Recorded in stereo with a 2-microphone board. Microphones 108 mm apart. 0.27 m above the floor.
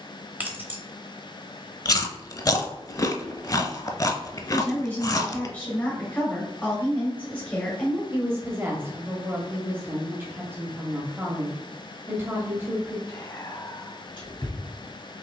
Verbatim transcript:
For some reason, the cat should not recover. All he needs is care and that he was possessed of a worldly wisdom which kept him from that folly. And taught him to appreciate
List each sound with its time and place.
0.4 s keys jangling: 20° right (ahead or behind), 0.9 m
1.9 s chewing: 40° left (ahead or behind), 0.6 m
4.5 s a woman speaking: 15° left (ahead or behind), 1.4 m
8.1 s a woman speaking: 25° right (ahead or behind), 0.9 m
13.1 s whispering: 50° left (ahead or behind), 2 m